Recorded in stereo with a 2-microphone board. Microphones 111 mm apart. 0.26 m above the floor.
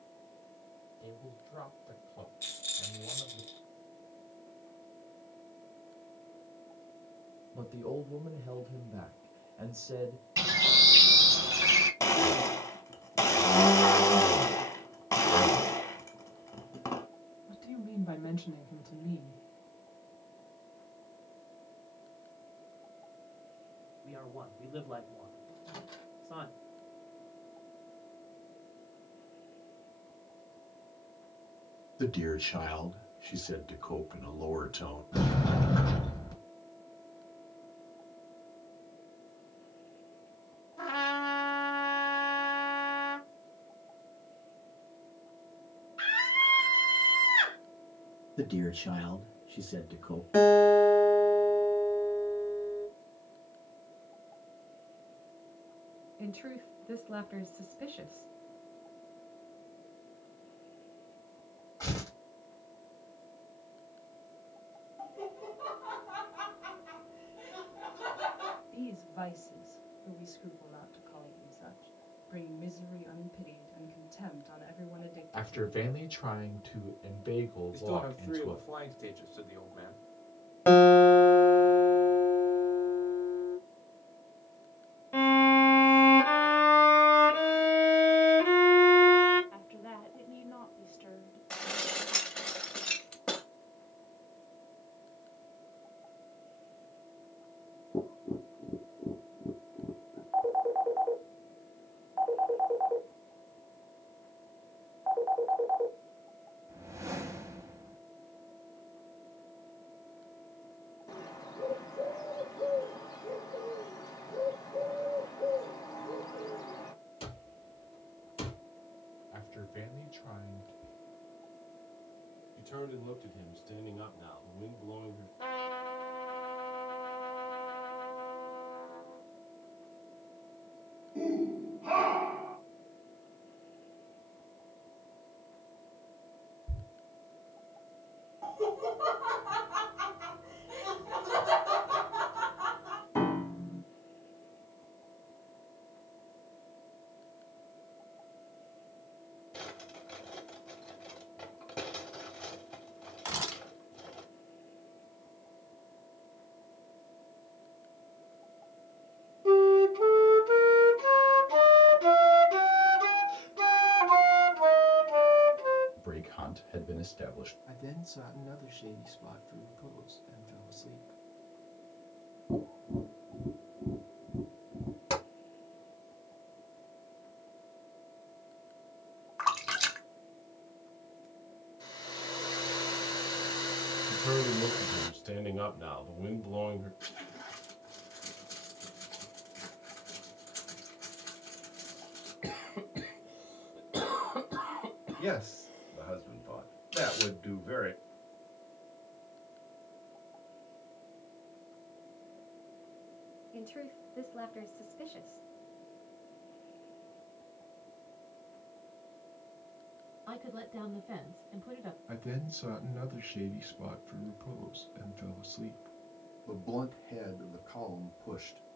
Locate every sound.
1.0 s a man speaking: 40° left (ahead or behind), 2 m
2.4 s a rattle: 25° left (ahead or behind), 0.9 m
7.5 s a man speaking: 25° right (ahead or behind), 1.0 m
10.4 s a bird: 30° right (ahead or behind), 0.9 m
12.0 s a blender: 30° left (ahead or behind), 0.6 m
17.5 s a woman speaking: 35° left (ahead or behind), 1.5 m
24.0 s a man speaking: 5° right (ahead or behind), 0.9 m
25.5 s a microwave: 40° left (ahead or behind), 1.2 m
32.0 s a man speaking: 45° left (ahead or behind), 1.2 m
35.1 s a sliding door: 35° left (ahead or behind), 2 m
40.8 s a trumpet: 35° left (ahead or behind), 1.1 m
46.0 s a scream: 45° left (ahead or behind), 2 m
48.4 s a man speaking: 45° left (ahead or behind), 1.5 m
50.3 s a guitar: 15° left (ahead or behind), 2.0 m
56.2 s a woman speaking: 15° right (ahead or behind), 0.9 m
61.8 s tearing paper: 30° left (ahead or behind), 1.4 m
65.0 s laughter: 15° left (ahead or behind), 1.2 m
68.7 s a woman speaking: 30° left (ahead or behind), 1.3 m
75.3 s a man speaking: 45° left (ahead or behind), 1.8 m
77.7 s a man speaking: 30° left (ahead or behind), 1.0 m
80.7 s a guitar: 20° left (ahead or behind), 0.9 m
85.1 s a violin: 20° left (ahead or behind), 0.8 m
89.5 s a woman speaking: 15° left (ahead or behind), 1.0 m
91.5 s dishes clattering: 5° left (ahead or behind), 0.7 m
97.9 s tapping: 35° left (ahead or behind), 0.6 m
100.3 s a phone ringing: 20° right (ahead or behind), 0.9 m
106.7 s a whoosh: 30° right (ahead or behind), 0.5 m
111.1 s a bird: 35° left (ahead or behind), 0.7 m
117.2 s an alarm clock: 60° left (ahead or behind), 1.5 m
119.3 s a man speaking: 40° left (ahead or behind), 2 m
120.8 s whispering: 25° right (ahead or behind), 1.4 m
122.6 s a man speaking: 35° left (ahead or behind), 1.9 m
125.4 s a trumpet: 50° left (ahead or behind), 1.5 m
131.2 s a shout: 10° right (ahead or behind), 1.0 m
136.7 s a thud: 55° left (ahead or behind), 1.7 m
138.4 s laughter: 25° right (ahead or behind), 1.1 m
143.2 s a piano: 25° left (ahead or behind), 1.0 m
149.5 s a drawer: 5° left (ahead or behind), 1.0 m
153.2 s a camera shutter: 25° right (ahead or behind), 1.4 m
159.4 s a flute: 50° right (ahead or behind), 0.6 m
166.0 s a man speaking: 40° left (ahead or behind), 1.8 m
167.7 s a man speaking: 30° left (ahead or behind), 1.3 m
172.5 s tapping: 20° right (ahead or behind), 1.2 m
175.1 s tapping: 55° left (ahead or behind), 1.7 m
179.4 s a splash: 5° right (ahead or behind), 0.9 m
181.8 s a hair dryer: 40° left (ahead or behind), 0.7 m
184.1 s a man speaking: 10° right (ahead or behind), 1.3 m
187.0 s a zipper: 30° left (ahead or behind), 1.6 m
192.4 s a cough: 15° right (ahead or behind), 1.3 m
195.2 s a man speaking: 20° left (ahead or behind), 1.6 m
196.9 s a camera shutter: 75° left (ahead or behind), 1.1 m
203.5 s a woman speaking: 15° left (ahead or behind), 1.0 m
210.3 s a woman speaking: 20° right (ahead or behind), 1.5 m
212.1 s a man speaking: 20° right (ahead or behind), 1.0 m
216.5 s a man speaking: 35° left (ahead or behind), 1.1 m